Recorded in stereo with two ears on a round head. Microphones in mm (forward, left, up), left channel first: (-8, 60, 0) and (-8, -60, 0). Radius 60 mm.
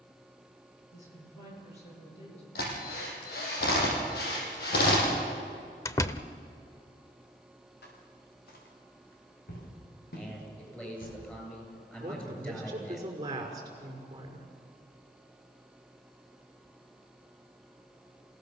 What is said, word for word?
And it blazed upon me. I might What have died mischief is there. a last? He inquired.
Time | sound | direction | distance
0.9 | a woman speaking | 50° left (ahead or behind) | 9 m
2.5 | a drill | 85° left | 7 m
5.8 | a door slam | 25° left (ahead or behind) | 0.8 m
7.8 | footsteps | 75° left (ahead or behind) | 6.5 m
10.2 | a man speaking | 10° left (ahead or behind) | 7 m
12.0 | a woman speaking | 30° right (ahead or behind) | 5 m